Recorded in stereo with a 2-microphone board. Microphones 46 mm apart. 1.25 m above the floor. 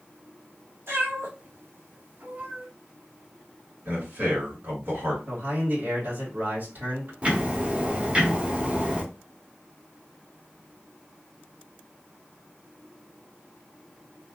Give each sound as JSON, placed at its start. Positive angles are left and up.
{"t": 0.9, "sound": "a cat meowing", "side_deg": -70, "distance_m": 1.1}
{"t": 3.9, "sound": "a man speaking", "side_deg": -50, "distance_m": 2.5}
{"t": 5.3, "sound": "a man speaking", "side_deg": -55, "distance_m": 2.0}
{"t": 7.2, "sound": "ticking", "side_deg": -25, "distance_m": 1.0}